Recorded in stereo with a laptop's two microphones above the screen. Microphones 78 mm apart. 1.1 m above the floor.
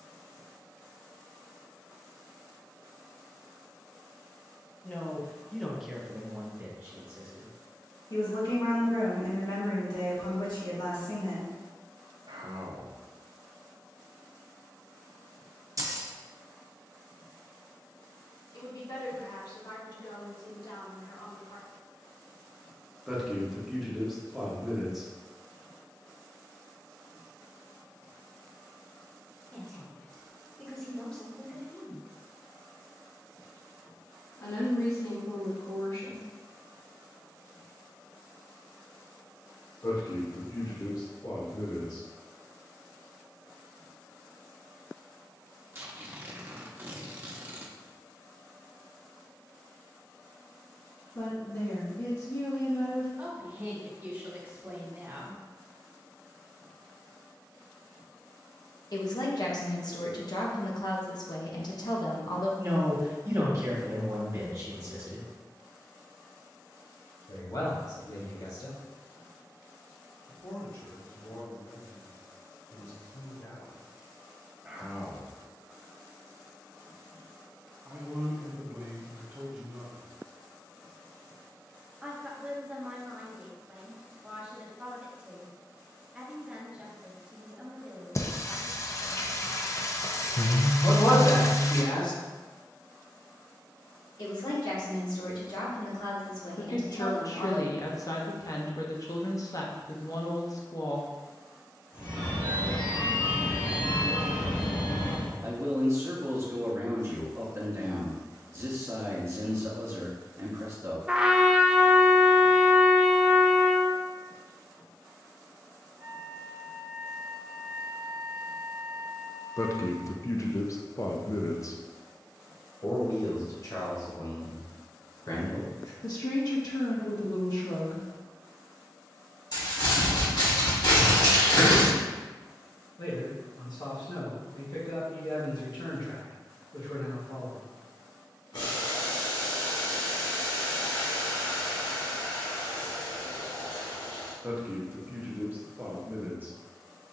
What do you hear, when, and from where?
4.8 s a man speaking: 20° left (ahead or behind), 0.9 m; by 7.5 s 40° right (ahead or behind), 1.1 m
8.1 s a woman speaking: 65° left (ahead or behind), 1.8 m
12.3 s a man speaking: 70° right (ahead or behind), 0.7 m
15.8 s keys jangling: 45° right (ahead or behind), 0.6 m
18.5 s a woman speaking: 65° left (ahead or behind), 1.5 m
23.1 s a man speaking: centre (ahead or behind), 1.1 m
29.5 s a woman speaking: 10° left (ahead or behind), 1.1 m
34.4 s a woman speaking: 50° left (ahead or behind), 2 m
39.8 s a man speaking: 60° left (ahead or behind), 1.7 m
45.7 s tearing paper: 25° right (ahead or behind), 0.9 m
51.1 s a woman speaking: 45° left (ahead or behind), 1.7 m
53.2 s a woman speaking: 30° right (ahead or behind), 1.5 m
58.9 s a woman speaking: 60° left (ahead or behind), 1.1 m
62.6 s a man speaking: 40° right (ahead or behind), 1.3 m
67.3 s a man speaking: 60° left (ahead or behind), 1.9 m
70.3 s a man speaking: 55° left (ahead or behind), 1.4 m
74.7 s a man speaking: 15° right (ahead or behind), 1.1 m
77.8 s a man speaking: 25° right (ahead or behind), 0.9 m
82.0 s a woman speaking: 15° right (ahead or behind), 1.0 m
88.2 s singing: 40° left (ahead or behind), 0.6 m
90.8 s a man speaking: 65° left (ahead or behind), 1.5 m
94.2 s a woman speaking: 70° left (ahead or behind), 1.9 m
96.6 s a woman speaking: 50° left (ahead or behind), 0.9 m
101.9 s a phone ringing: 70° left (ahead or behind), 1.7 m
105.4 s a man speaking: 35° right (ahead or behind), 0.9 m
111.1 s a trumpet: 10° right (ahead or behind), 0.6 m
116.0 s a flute: 45° right (ahead or behind), 0.6 m
119.6 s a man speaking: 45° left (ahead or behind), 0.6 m
122.8 s a man speaking: 50° left (ahead or behind), 1.6 m
126.0 s a woman speaking: 55° left (ahead or behind), 1.0 m
129.5 s crumpling: 65° left (ahead or behind), 1.9 m
133.0 s a man speaking: 65° left (ahead or behind), 1.6 m
138.5 s boiling: 80° left, 2 m
144.4 s a man speaking: 20° right (ahead or behind), 0.9 m